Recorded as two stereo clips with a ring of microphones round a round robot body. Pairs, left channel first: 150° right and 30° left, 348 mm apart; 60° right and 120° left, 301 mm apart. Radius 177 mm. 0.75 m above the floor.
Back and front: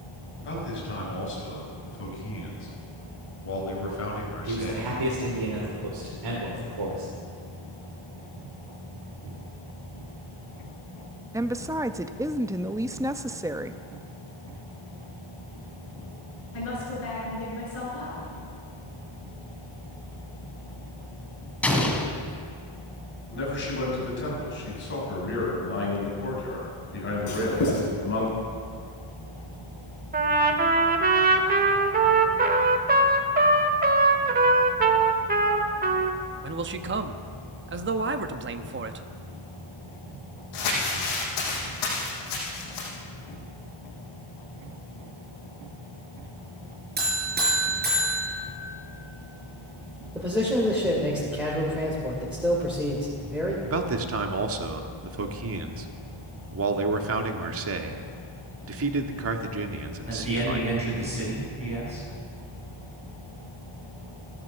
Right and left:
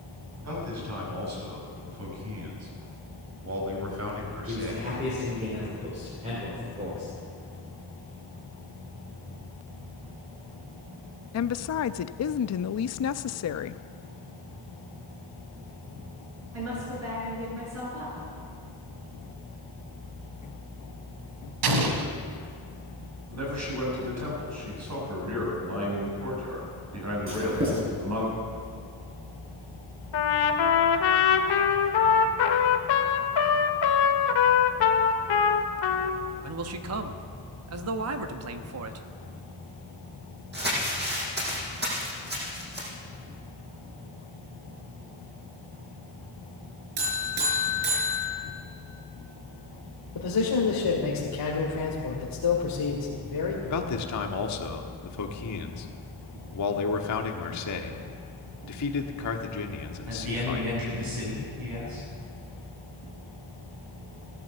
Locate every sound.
0.4 s a man speaking: 150° left, 6 m; by 5.0 s 165° left, 4 m
4.5 s a man speaking: 50° left, 2.5 m
11.3 s a woman speaking: 50° right, 0.6 m
16.5 s a woman speaking: 155° left, 8 m
21.6 s an explosion: 125° left, 1.6 m
23.3 s a man speaking: 150° left, 6.5 m
27.3 s writing: 165° left, 6.5 m
30.1 s a trumpet: 35° right, 1.1 m
36.4 s a man speaking: 85° left, 0.9 m
40.5 s crumpling: 175° left, 6 m
47.0 s a buzzer: 95° left, 4.5 m
50.1 s a man speaking: 55° right, 2.5 m
53.6 s a man speaking: 20° right, 1.4 m
60.1 s a man speaking: 105° left, 7.5 m